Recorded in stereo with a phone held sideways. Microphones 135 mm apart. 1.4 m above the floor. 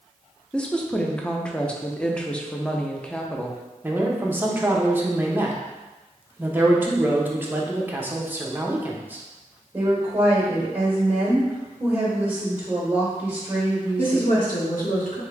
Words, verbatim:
This was put in contrast with interest for money and capital. They learned from some travelers whom they met that there were two roads which led to the castle of Sir Maleagans. They were quieted as men who have listened to a lofty strain of music. Missus Weston was most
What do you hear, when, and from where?
0.5 s a woman speaking: 10° left (ahead or behind), 0.6 m
3.8 s a man speaking: 15° right (ahead or behind), 0.8 m
9.7 s a woman speaking: 15° right (ahead or behind), 1.3 m
14.0 s a woman speaking: 80° left, 1.5 m